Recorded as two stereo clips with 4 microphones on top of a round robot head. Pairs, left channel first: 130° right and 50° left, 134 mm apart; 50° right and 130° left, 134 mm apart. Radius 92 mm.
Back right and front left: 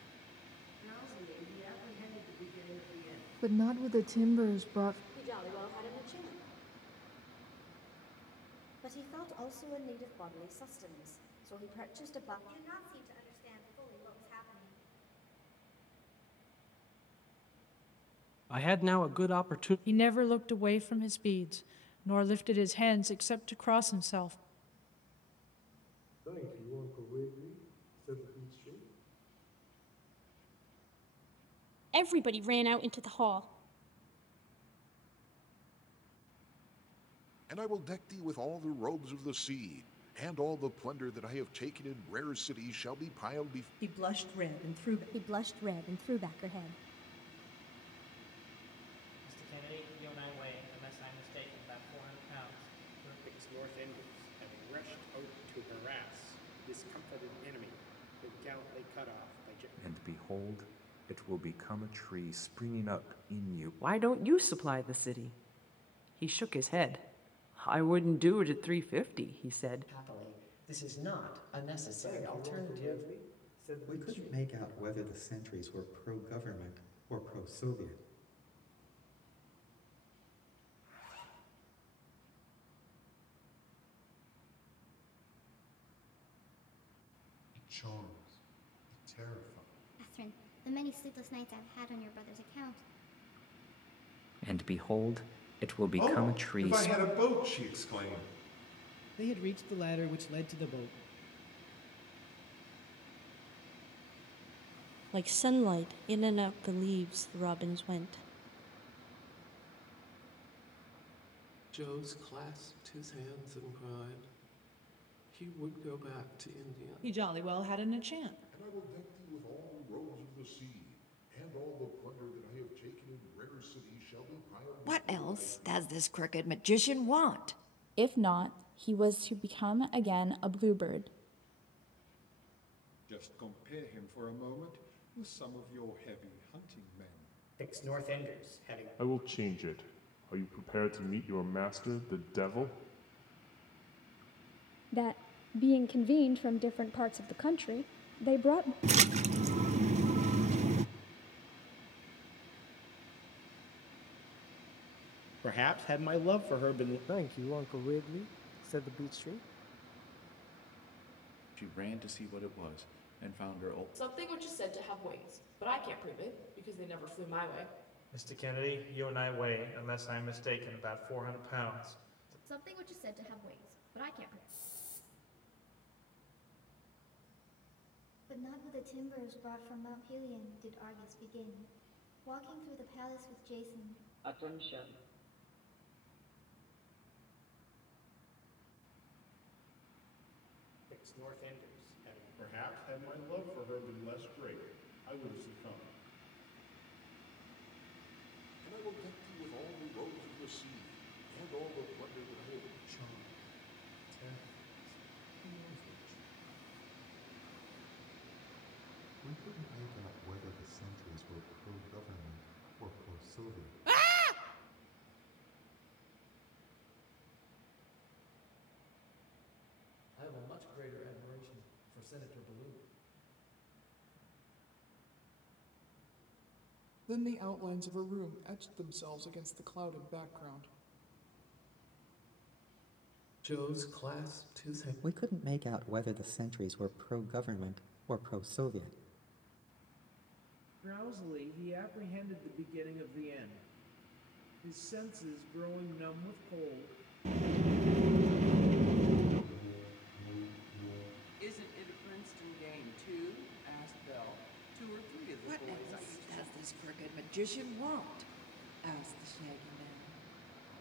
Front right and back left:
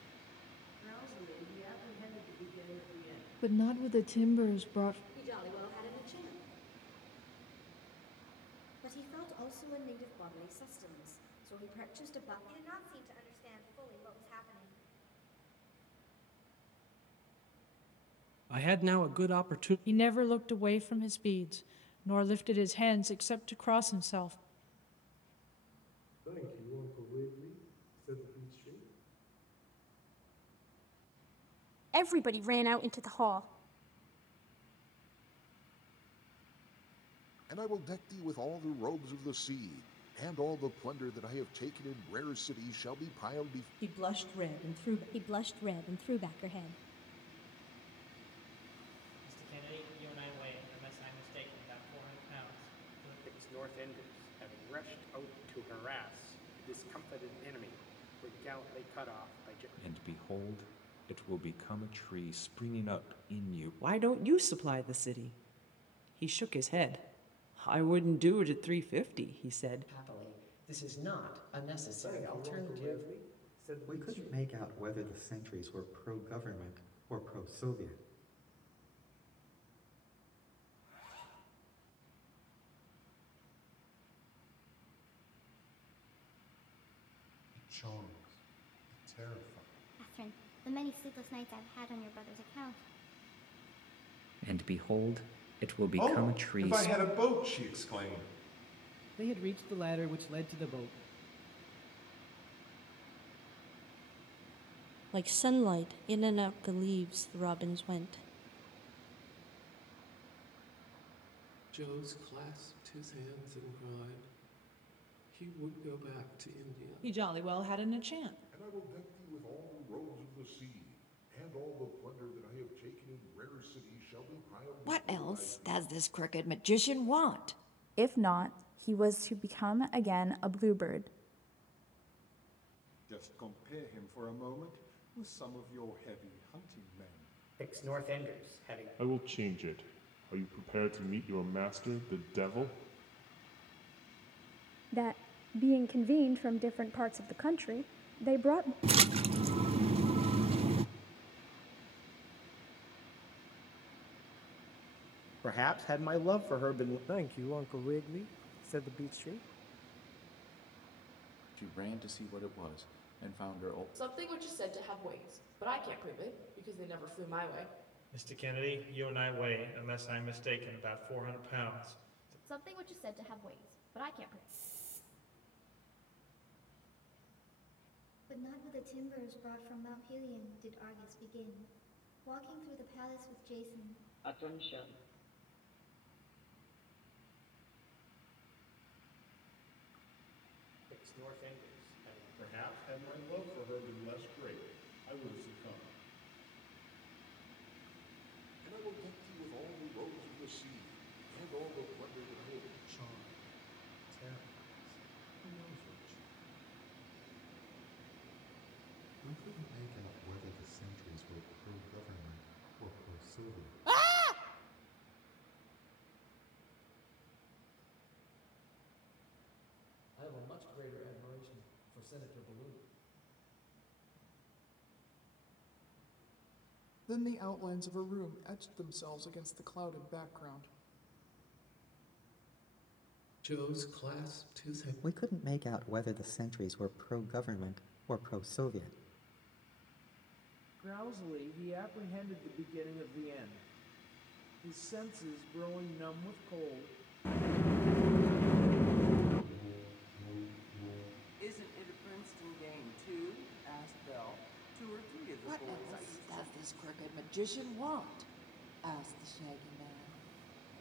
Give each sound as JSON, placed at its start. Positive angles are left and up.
{"t": 0.8, "sound": "a woman speaking", "azimuth_deg": -115, "distance_m": 9.5}
{"t": 3.4, "sound": "a woman speaking", "azimuth_deg": -15, "distance_m": 0.6}
{"t": 5.2, "sound": "a woman speaking", "azimuth_deg": -70, "distance_m": 4.5}
{"t": 8.8, "sound": "a woman speaking", "azimuth_deg": -60, "distance_m": 3.5}
{"t": 12.5, "sound": "a woman speaking", "azimuth_deg": -145, "distance_m": 5.0}
{"t": 18.5, "sound": "a man speaking", "azimuth_deg": 150, "distance_m": 0.7}
{"t": 19.9, "sound": "a woman speaking", "azimuth_deg": -90, "distance_m": 0.6}
{"t": 26.2, "sound": "a man speaking", "azimuth_deg": -70, "distance_m": 4.0}
{"t": 31.9, "sound": "a woman speaking", "azimuth_deg": 65, "distance_m": 0.6}
{"t": 37.5, "sound": "a man speaking", "azimuth_deg": -30, "distance_m": 0.7}
{"t": 43.8, "sound": "a woman speaking", "azimuth_deg": -105, "distance_m": 1.9}
{"t": 45.1, "sound": "a woman speaking", "azimuth_deg": -10, "distance_m": 0.6}
{"t": 49.2, "sound": "a man speaking", "azimuth_deg": 170, "distance_m": 7.0}
{"t": 53.2, "sound": "a man speaking", "azimuth_deg": 30, "distance_m": 3.0}
{"t": 59.8, "sound": "a man speaking", "azimuth_deg": -15, "distance_m": 1.5}
{"t": 63.8, "sound": "a woman speaking", "azimuth_deg": 130, "distance_m": 1.1}
{"t": 69.9, "sound": "a woman speaking", "azimuth_deg": -90, "distance_m": 6.0}
{"t": 72.0, "sound": "a man speaking", "azimuth_deg": -160, "distance_m": 5.0}
{"t": 73.9, "sound": "a man speaking", "azimuth_deg": -155, "distance_m": 4.0}
{"t": 80.8, "sound": "a zipper", "azimuth_deg": -105, "distance_m": 6.5}
{"t": 87.5, "sound": "a man speaking", "azimuth_deg": -125, "distance_m": 6.5}
{"t": 90.0, "sound": "a woman speaking", "azimuth_deg": -130, "distance_m": 1.9}
{"t": 94.4, "sound": "a man speaking", "azimuth_deg": 145, "distance_m": 0.9}
{"t": 96.0, "sound": "a man speaking", "azimuth_deg": -135, "distance_m": 5.5}
{"t": 99.2, "sound": "a man speaking", "azimuth_deg": -155, "distance_m": 1.0}
{"t": 105.1, "sound": "a woman speaking", "azimuth_deg": 90, "distance_m": 0.6}
{"t": 111.7, "sound": "a woman speaking", "azimuth_deg": 145, "distance_m": 4.0}
{"t": 117.0, "sound": "a woman speaking", "azimuth_deg": 90, "distance_m": 1.4}
{"t": 118.5, "sound": "a man speaking", "azimuth_deg": -155, "distance_m": 4.0}
{"t": 124.9, "sound": "a woman speaking", "azimuth_deg": -95, "distance_m": 0.9}
{"t": 128.0, "sound": "a woman speaking", "azimuth_deg": 70, "distance_m": 0.8}
{"t": 133.1, "sound": "a man speaking", "azimuth_deg": -120, "distance_m": 2.5}
{"t": 137.6, "sound": "a man speaking", "azimuth_deg": -155, "distance_m": 4.0}
{"t": 139.0, "sound": "a man speaking", "azimuth_deg": 170, "distance_m": 1.1}
{"t": 144.9, "sound": "a woman speaking", "azimuth_deg": -165, "distance_m": 0.6}
{"t": 148.8, "sound": "a splash", "azimuth_deg": 85, "distance_m": 0.6}
{"t": 155.4, "sound": "a man speaking", "azimuth_deg": -115, "distance_m": 1.4}
{"t": 157.1, "sound": "a man speaking", "azimuth_deg": -105, "distance_m": 0.7}
{"t": 161.6, "sound": "a man speaking", "azimuth_deg": -110, "distance_m": 2.0}
{"t": 163.9, "sound": "a woman speaking", "azimuth_deg": -170, "distance_m": 4.0}
{"t": 168.1, "sound": "a man speaking", "azimuth_deg": 165, "distance_m": 3.5}
{"t": 172.5, "sound": "a woman speaking", "azimuth_deg": 50, "distance_m": 1.7}
{"t": 174.5, "sound": "a hiss", "azimuth_deg": 170, "distance_m": 3.5}
{"t": 178.3, "sound": "a woman speaking", "azimuth_deg": -85, "distance_m": 5.5}
{"t": 184.2, "sound": "a man speaking", "azimuth_deg": 0, "distance_m": 1.3}
{"t": 190.9, "sound": "a man speaking", "azimuth_deg": 180, "distance_m": 4.5}
{"t": 192.4, "sound": "a man speaking", "azimuth_deg": -90, "distance_m": 8.0}
{"t": 198.6, "sound": "a man speaking", "azimuth_deg": 180, "distance_m": 3.5}
{"t": 202.7, "sound": "a man speaking", "azimuth_deg": -150, "distance_m": 4.5}
{"t": 209.2, "sound": "a man speaking", "azimuth_deg": 115, "distance_m": 3.5}
{"t": 213.9, "sound": "a scream", "azimuth_deg": 65, "distance_m": 1.0}
{"t": 220.2, "sound": "a man speaking", "azimuth_deg": -110, "distance_m": 5.0}
{"t": 227.1, "sound": "a woman speaking", "azimuth_deg": 5, "distance_m": 2.0}
{"t": 233.4, "sound": "a woman speaking", "azimuth_deg": -55, "distance_m": 3.5}
{"t": 235.0, "sound": "a man speaking", "azimuth_deg": 5, "distance_m": 1.2}
{"t": 240.8, "sound": "a woman speaking", "azimuth_deg": 60, "distance_m": 1.6}
{"t": 247.2, "sound": "a sliding door", "azimuth_deg": 20, "distance_m": 1.2}
{"t": 249.5, "sound": "a whoosh", "azimuth_deg": -125, "distance_m": 3.0}
{"t": 251.4, "sound": "a woman speaking", "azimuth_deg": -125, "distance_m": 3.0}
{"t": 255.4, "sound": "a woman speaking", "azimuth_deg": 65, "distance_m": 2.0}